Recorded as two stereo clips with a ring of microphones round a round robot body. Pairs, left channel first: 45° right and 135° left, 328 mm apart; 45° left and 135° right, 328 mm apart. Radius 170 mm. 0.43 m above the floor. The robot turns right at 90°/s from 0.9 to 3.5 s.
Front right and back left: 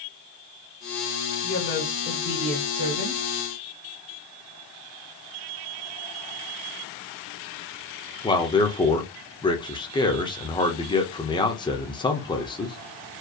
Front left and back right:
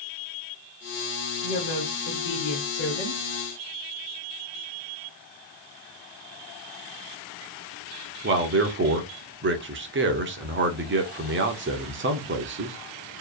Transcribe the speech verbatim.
You were obedient children. While therefore bricks are scarce and hard to get from the outset in some places,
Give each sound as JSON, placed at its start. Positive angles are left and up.
{"t": 1.4, "sound": "a woman speaking", "azimuth_deg": -25, "distance_m": 1.5}
{"t": 8.2, "sound": "a man speaking", "azimuth_deg": -115, "distance_m": 1.1}